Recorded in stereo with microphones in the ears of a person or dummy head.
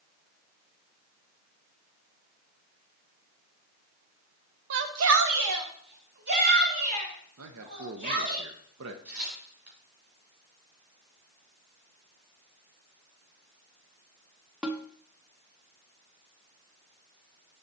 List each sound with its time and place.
4.7 s a shout: 65° right (ahead or behind), 0.7 m; by 8.4 s 45° right (ahead or behind), 3 m
7.4 s a man speaking: 70° right (ahead or behind), 0.7 m
9.1 s tearing paper: 10° right (ahead or behind), 4 m
14.6 s a snare drum: centre (ahead or behind), 0.7 m